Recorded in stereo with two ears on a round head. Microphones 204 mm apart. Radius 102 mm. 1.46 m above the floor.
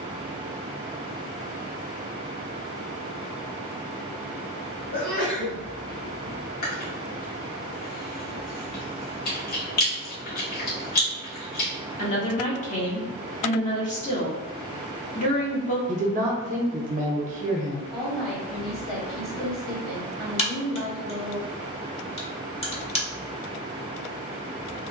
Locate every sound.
4.9 s a sneeze: 85° left, 2.0 m
6.6 s chewing: 80° left, 1.2 m
12.0 s a woman speaking: 30° left (ahead or behind), 0.7 m
15.9 s a woman speaking: 35° right (ahead or behind), 0.6 m
17.9 s a woman speaking: 5° left (ahead or behind), 0.7 m
20.4 s a crack: 30° left (ahead or behind), 0.8 m